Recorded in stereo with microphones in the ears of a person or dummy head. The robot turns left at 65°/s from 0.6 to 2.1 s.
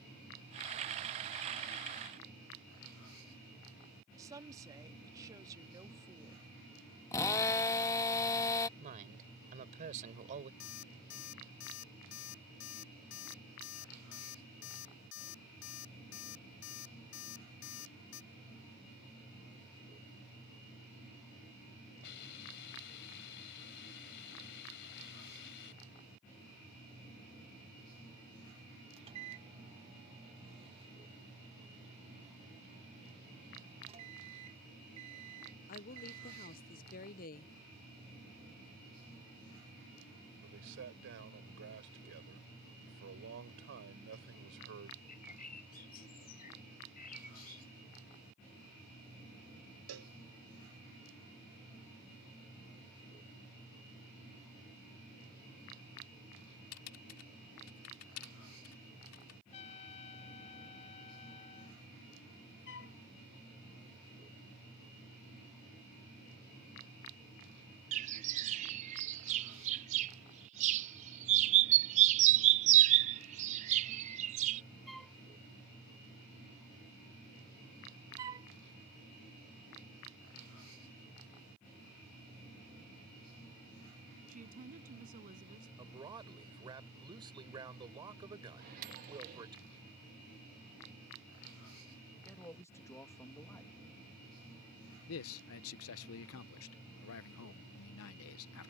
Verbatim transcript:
Some say it shows you no fear. Mind, I'm a person who always... I will leave the house this very day. They sat down on the grass together. For a long time, nothing was heard. She attended to Miss Elizabeth's... A broadleaf wrapped loosely round the lock of a gun will protect... Get always to draw from the light. This I had successfully accomplished, arriving home only nine days after.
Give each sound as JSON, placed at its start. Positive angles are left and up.
{"t": 4.2, "sound": "a woman speaking", "side_deg": -20}
{"t": 7.1, "sound": "a drill", "side_deg": 25}
{"t": 8.8, "sound": "a woman speaking", "side_deg": -40}
{"t": 10.6, "sound": "an alarm clock", "side_deg": 60}
{"t": 22.0, "sound": "a hiss", "side_deg": 65}
{"t": 29.0, "sound": "a microwave", "side_deg": -35}
{"t": 35.7, "sound": "a woman speaking", "side_deg": 40}
{"t": 40.4, "sound": "a man speaking", "side_deg": -70}
{"t": 45.1, "sound": "a bird", "side_deg": 45}
{"t": 49.9, "sound": "a cowbell", "side_deg": -80}
{"t": 56.7, "sound": "typing on a keyboard", "side_deg": 85}
{"t": 59.5, "sound": "a trumpet", "side_deg": 35}
{"t": 62.7, "sound": "a flute", "side_deg": 70}
{"t": 67.9, "sound": "a bird", "side_deg": -40}
{"t": 74.9, "sound": "a flute", "side_deg": 5}
{"t": 78.2, "sound": "a flute", "side_deg": -15}
{"t": 84.3, "sound": "a woman speaking", "side_deg": -40}
{"t": 85.8, "sound": "a man speaking", "side_deg": -25}
{"t": 88.6, "sound": "a microwave", "side_deg": -50}
{"t": 92.2, "sound": "a man speaking", "side_deg": 15}
{"t": 95.1, "sound": "a man speaking", "side_deg": 75}